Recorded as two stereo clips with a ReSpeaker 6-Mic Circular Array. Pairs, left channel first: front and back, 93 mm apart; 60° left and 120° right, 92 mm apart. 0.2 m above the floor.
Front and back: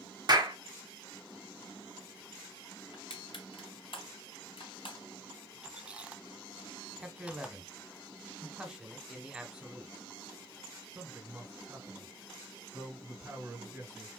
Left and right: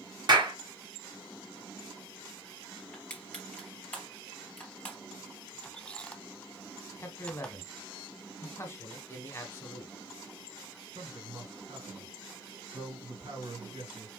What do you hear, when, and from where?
0.3 s a clap: 150° right, 2 m
2.9 s crushing: 10° right, 3 m
5.6 s a squeak: 125° left, 0.5 m
7.0 s a man speaking: 105° left, 1.4 m
10.9 s a man speaking: 120° right, 3 m